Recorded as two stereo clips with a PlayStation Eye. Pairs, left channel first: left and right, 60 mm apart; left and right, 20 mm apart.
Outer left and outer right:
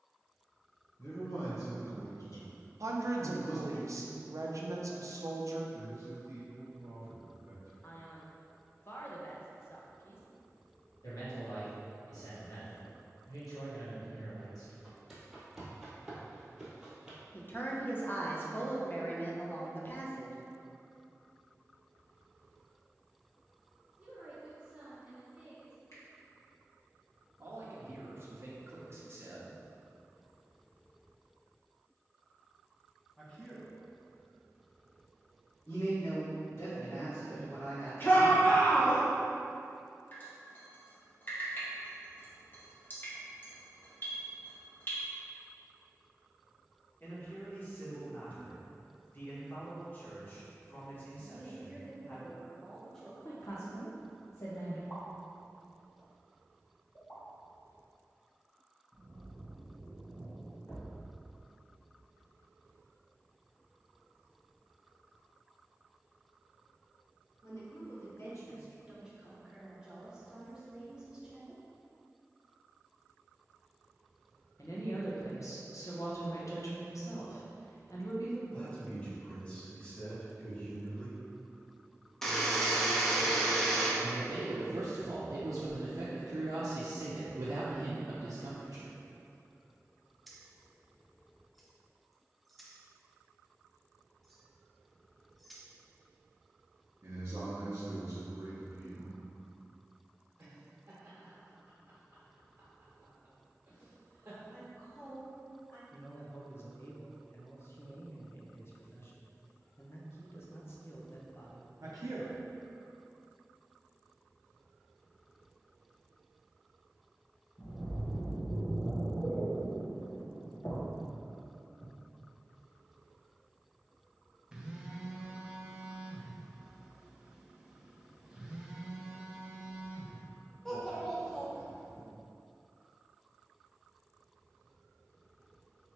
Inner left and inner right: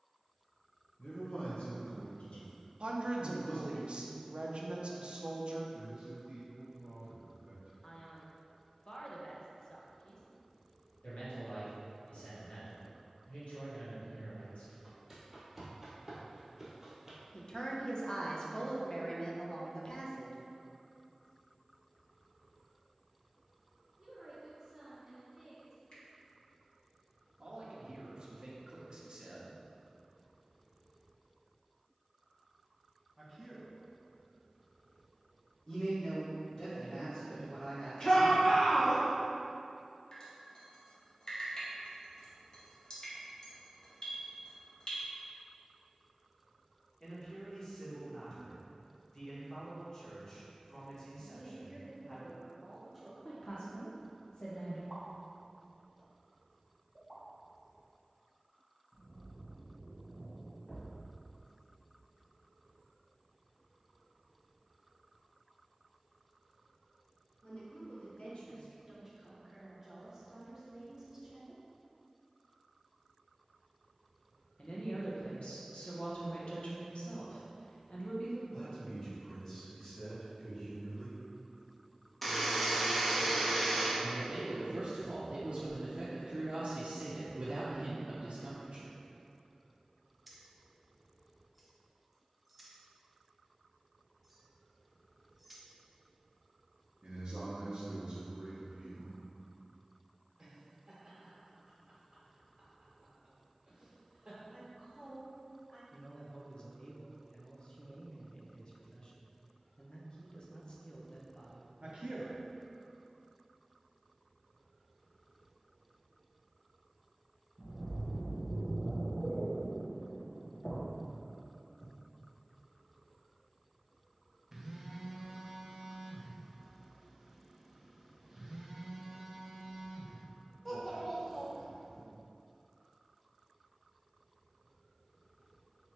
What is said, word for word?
Never mind, said the golden gentleman. Hundreds of police, regiments of soldiers. There is an equal proverb that I am far the best, Socrates. Your mental life is sentimental. You enjoy them in your legacy. He turned his eyes full of merriment along the passage. You are a good son and a fig. All I can hear are some faint clicks, he said. I'm here. You make no definite answer to what I have. Come out! In a purely civil matter, the infallible church, from its inception, we hear that you had... have a revolt. Oh, quite possible, said Maggie. When the group of adventurers, don't you call Colonel Jolliffe's daughter's ladies, was chatting? In any other place, Sir Walter might judge for himself, and would be... Glad to meet you, Prince, he said, good-humouredly. And if they were the first to fall, it was with an effect of curiosity's sake and without a hint of discomfiture. In his eyes there was a great appeal. I've hope. I... You know that hope is an able and most humane man in his profession, and that he does not steal dead body. Akira!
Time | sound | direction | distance
1.0 | a man speaking | 65° left (ahead or behind) | 1.2 m
2.8 | a woman speaking | 60° right (ahead or behind) | 0.5 m
5.7 | a man speaking | 55° right (ahead or behind) | 1.1 m
7.8 | a man speaking | 40° left (ahead or behind) | 0.6 m
11.0 | a man speaking | 80° left | 1.6 m
14.8 | footsteps | centre (ahead or behind) | 1.9 m
17.3 | a woman speaking | 35° left (ahead or behind) | 0.6 m
24.0 | a woman speaking | 20° right (ahead or behind) | 0.9 m
25.9 | a finger snap | 60° left (ahead or behind) | 1.4 m
27.4 | a man speaking | 40° right (ahead or behind) | 0.8 m
33.2 | a man speaking | 15° left (ahead or behind) | 1.3 m
35.7 | a man speaking | 55° left (ahead or behind) | 1.5 m
38.0 | a shout | 40° left (ahead or behind) | 1.7 m
40.1 | dripping | 35° left (ahead or behind) | 0.8 m
47.0 | a man speaking | 30° left (ahead or behind) | 1.2 m
51.2 | a woman speaking | 5° left (ahead or behind) | 1.3 m
53.2 | a woman speaking | 60° left (ahead or behind) | 0.5 m
54.9 | a pop | 50° left (ahead or behind) | 1.1 m
58.9 | a splash | 25° right (ahead or behind) | 0.6 m
60.7 | a thud | 45° left (ahead or behind) | 1.9 m
67.4 | a woman speaking | 55° left (ahead or behind) | 1.2 m
68.9 | a woman speaking | 15° right (ahead or behind) | 1.2 m
74.6 | a woman speaking | 60° left (ahead or behind) | 0.9 m
78.5 | a man speaking | 20° left (ahead or behind) | 1.4 m
82.2 | a buzzer | 10° left (ahead or behind) | 0.7 m
84.0 | a man speaking | 70° right (ahead or behind) | 0.6 m
90.3 | keys jangling | centre (ahead or behind) | 0.5 m
97.0 | a man speaking | 35° right (ahead or behind) | 0.8 m
100.4 | laughter | 40° right (ahead or behind) | 1.2 m
104.5 | a woman speaking | 45° left (ahead or behind) | 1.2 m
105.9 | a man speaking | 40° left (ahead or behind) | 0.6 m
111.8 | a man speaking | 70° right (ahead or behind) | 0.6 m
117.6 | a splash | 65° left (ahead or behind) | 0.8 m
124.5 | a phone buzzing | 15° right (ahead or behind) | 0.5 m
130.7 | a child speaking | 10° left (ahead or behind) | 0.6 m